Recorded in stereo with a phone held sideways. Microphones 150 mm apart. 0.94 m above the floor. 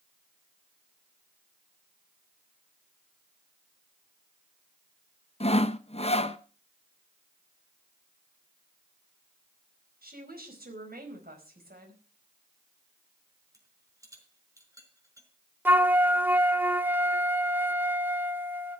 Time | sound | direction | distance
5.4 | sawing | 45° left (ahead or behind) | 0.7 m
10.0 | a woman speaking | 85° right | 4.5 m
13.5 | a rattle | 20° right (ahead or behind) | 5 m
15.7 | a flute | 15° right (ahead or behind) | 0.7 m